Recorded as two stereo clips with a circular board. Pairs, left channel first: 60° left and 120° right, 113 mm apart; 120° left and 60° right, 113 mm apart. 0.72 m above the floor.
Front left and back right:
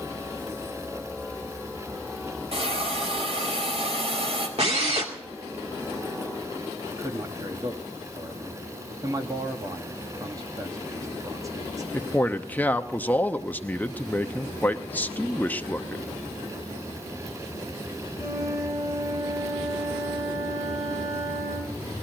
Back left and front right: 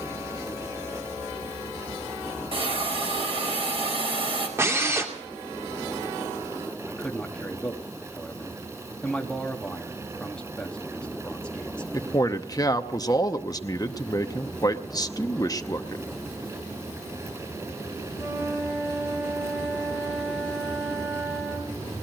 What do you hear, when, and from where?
2.5 s a hiss: 95° right, 4 m
4.6 s a drill: 125° right, 2.5 m
6.9 s a man speaking: 165° right, 1.4 m
11.9 s a man speaking: 120° left, 0.8 m
18.1 s a flute: 125° right, 7 m